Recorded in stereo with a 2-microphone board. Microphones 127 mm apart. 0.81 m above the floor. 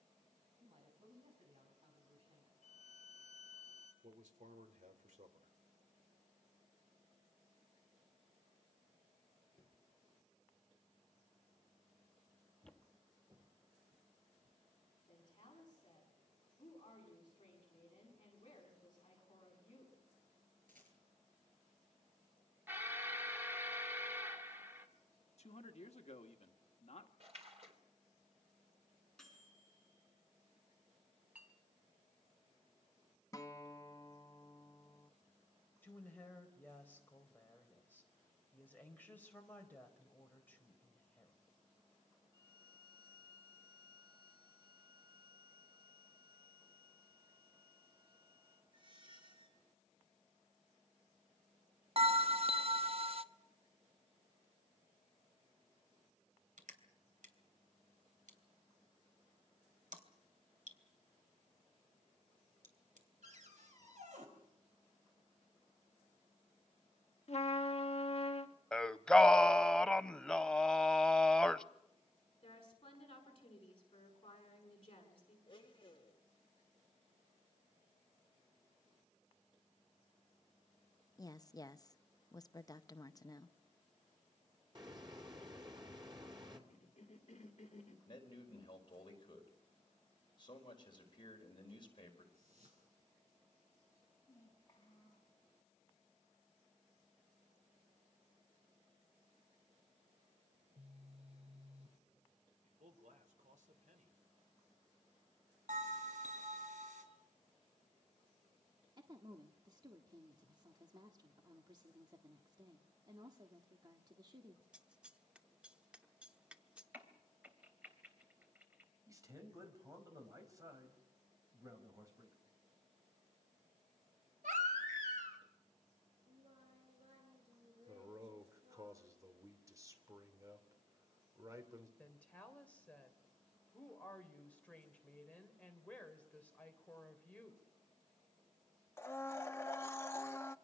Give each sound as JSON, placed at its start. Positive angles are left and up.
{"t": 0.6, "sound": "a man speaking", "side_deg": -45, "distance_m": 6.0}
{"t": 2.6, "sound": "a violin", "side_deg": 65, "distance_m": 1.5}
{"t": 4.0, "sound": "a man speaking", "side_deg": -70, "distance_m": 2.5}
{"t": 9.5, "sound": "a cupboard door", "side_deg": 20, "distance_m": 5.0}
{"t": 12.6, "sound": "footsteps", "side_deg": 5, "distance_m": 1.2}
{"t": 15.1, "sound": "a woman speaking", "side_deg": 40, "distance_m": 8.5}
{"t": 20.7, "sound": "a rattle", "side_deg": -85, "distance_m": 5.5}
{"t": 22.7, "sound": "an alarm", "side_deg": -15, "distance_m": 1.7}
{"t": 25.4, "sound": "a man speaking", "side_deg": 60, "distance_m": 1.4}
{"t": 27.2, "sound": "a splash", "side_deg": -55, "distance_m": 3.5}
{"t": 29.2, "sound": "a microwave", "side_deg": 5, "distance_m": 6.0}
{"t": 31.4, "sound": "a clink", "side_deg": -10, "distance_m": 3.5}
{"t": 33.3, "sound": "a guitar", "side_deg": 25, "distance_m": 1.0}
{"t": 35.8, "sound": "a woman speaking", "side_deg": 15, "distance_m": 4.5}
{"t": 42.3, "sound": "a violin", "side_deg": -40, "distance_m": 3.0}
{"t": 48.7, "sound": "a squeak", "side_deg": -40, "distance_m": 4.5}
{"t": 52.0, "sound": "a bell", "side_deg": -50, "distance_m": 0.8}
{"t": 56.6, "sound": "crushing", "side_deg": -80, "distance_m": 3.0}
{"t": 63.2, "sound": "a cupboard door", "side_deg": -65, "distance_m": 4.5}
{"t": 67.3, "sound": "a trumpet", "side_deg": 55, "distance_m": 1.2}
{"t": 68.7, "sound": "singing", "side_deg": 5, "distance_m": 0.6}
{"t": 72.4, "sound": "a woman speaking", "side_deg": 40, "distance_m": 7.5}
{"t": 75.5, "sound": "a blender", "side_deg": 40, "distance_m": 1.5}
{"t": 81.2, "sound": "a woman speaking", "side_deg": 30, "distance_m": 0.7}
{"t": 84.8, "sound": "a hiss", "side_deg": -35, "distance_m": 3.0}
{"t": 86.7, "sound": "a cough", "side_deg": 60, "distance_m": 2.5}
{"t": 88.1, "sound": "a man speaking", "side_deg": 40, "distance_m": 4.5}
{"t": 92.3, "sound": "a whoosh", "side_deg": -60, "distance_m": 9.0}
{"t": 94.3, "sound": "a child speaking", "side_deg": 30, "distance_m": 5.0}
{"t": 100.5, "sound": "a phone buzzing", "side_deg": -60, "distance_m": 3.5}
{"t": 102.6, "sound": "a man speaking", "side_deg": -75, "distance_m": 3.0}
{"t": 105.7, "sound": "a bell", "side_deg": -85, "distance_m": 3.5}
{"t": 109.0, "sound": "a woman speaking", "side_deg": -35, "distance_m": 1.4}
{"t": 114.7, "sound": "scissors", "side_deg": -10, "distance_m": 0.9}
{"t": 116.9, "sound": "a crack", "side_deg": -15, "distance_m": 3.0}
{"t": 119.1, "sound": "a man speaking", "side_deg": -25, "distance_m": 4.5}
{"t": 124.4, "sound": "a baby crying", "side_deg": -80, "distance_m": 4.0}
{"t": 126.3, "sound": "singing", "side_deg": -55, "distance_m": 6.0}
{"t": 127.9, "sound": "a man speaking", "side_deg": -25, "distance_m": 3.0}
{"t": 132.0, "sound": "a woman speaking", "side_deg": 10, "distance_m": 3.0}
{"t": 139.0, "sound": "a blender", "side_deg": 20, "distance_m": 0.6}